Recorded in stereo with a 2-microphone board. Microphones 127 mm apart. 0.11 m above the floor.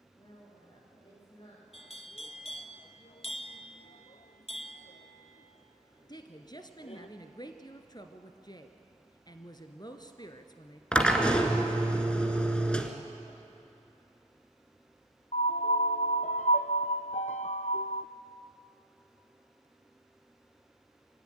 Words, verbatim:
Dick had just been having a great deal of trouble with Jake and was in low spirits when they...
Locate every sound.
0.2 s a woman speaking: 40° left (ahead or behind), 9.5 m
1.7 s a bell: 55° left (ahead or behind), 1.1 m
6.1 s a woman speaking: 35° left (ahead or behind), 1.4 m
10.9 s a drill: 5° left (ahead or behind), 1.7 m
15.3 s a piano: 75° left (ahead or behind), 0.6 m